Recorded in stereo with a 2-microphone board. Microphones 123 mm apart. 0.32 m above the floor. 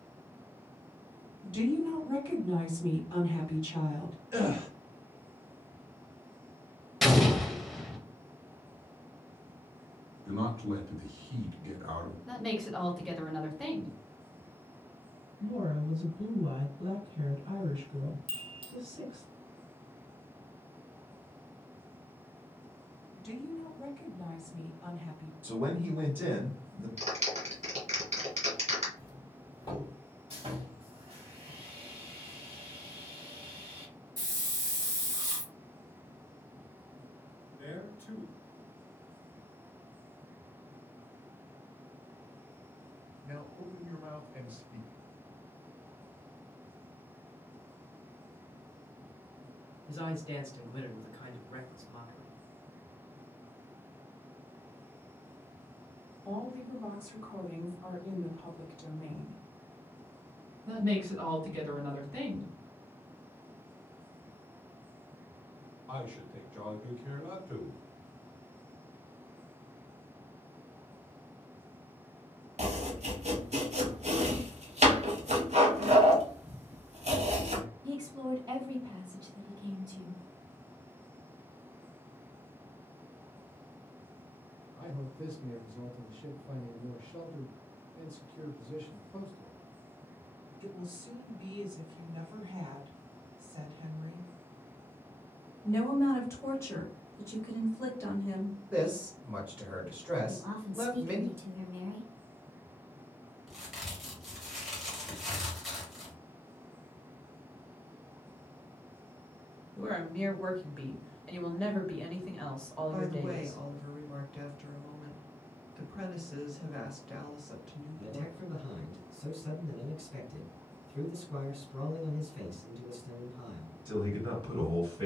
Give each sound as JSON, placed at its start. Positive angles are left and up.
{"t": 1.4, "sound": "a woman speaking", "side_deg": 40, "distance_m": 1.9}
{"t": 4.3, "sound": "a gasp", "side_deg": -20, "distance_m": 1.0}
{"t": 7.0, "sound": "an explosion", "side_deg": 0, "distance_m": 0.6}
{"t": 10.2, "sound": "a man speaking", "side_deg": -30, "distance_m": 1.2}
{"t": 12.3, "sound": "a woman speaking", "side_deg": 0, "distance_m": 1.1}
{"t": 15.4, "sound": "a woman speaking", "side_deg": -45, "distance_m": 2.0}
{"t": 18.3, "sound": "a chime", "side_deg": -45, "distance_m": 0.7}
{"t": 23.1, "sound": "a woman speaking", "side_deg": 0, "distance_m": 1.5}
{"t": 25.4, "sound": "a man speaking", "side_deg": -15, "distance_m": 1.2}
{"t": 27.0, "sound": "a clap", "side_deg": -65, "distance_m": 1.5}
{"t": 29.0, "sound": "a doorbell", "side_deg": 35, "distance_m": 1.6}
{"t": 30.3, "sound": "sawing", "side_deg": -45, "distance_m": 1.7}
{"t": 34.2, "sound": "a hiss", "side_deg": -30, "distance_m": 1.1}
{"t": 37.6, "sound": "a man speaking", "side_deg": 20, "distance_m": 1.7}
{"t": 43.2, "sound": "a man speaking", "side_deg": -10, "distance_m": 0.8}
{"t": 49.9, "sound": "a man speaking", "side_deg": 40, "distance_m": 1.9}
{"t": 56.2, "sound": "a woman speaking", "side_deg": 20, "distance_m": 1.2}
{"t": 60.7, "sound": "a woman speaking", "side_deg": -20, "distance_m": 1.8}
{"t": 65.9, "sound": "a man speaking", "side_deg": -15, "distance_m": 1.2}
{"t": 72.6, "sound": "chopping", "side_deg": -65, "distance_m": 0.8}
{"t": 77.8, "sound": "a woman speaking", "side_deg": -30, "distance_m": 1.4}
{"t": 84.7, "sound": "a man speaking", "side_deg": 15, "distance_m": 1.0}
{"t": 90.6, "sound": "a woman speaking", "side_deg": -40, "distance_m": 1.8}
{"t": 95.6, "sound": "a woman speaking", "side_deg": 25, "distance_m": 1.2}
{"t": 98.7, "sound": "a man speaking", "side_deg": -10, "distance_m": 1.0}
{"t": 100.3, "sound": "a woman speaking", "side_deg": -20, "distance_m": 1.0}
{"t": 103.5, "sound": "a crack", "side_deg": 0, "distance_m": 1.2}
{"t": 109.8, "sound": "a woman speaking", "side_deg": 10, "distance_m": 0.9}
{"t": 112.9, "sound": "a woman speaking", "side_deg": -5, "distance_m": 1.1}
{"t": 118.0, "sound": "a man speaking", "side_deg": 5, "distance_m": 2.0}
{"t": 123.8, "sound": "a man speaking", "side_deg": -40, "distance_m": 1.9}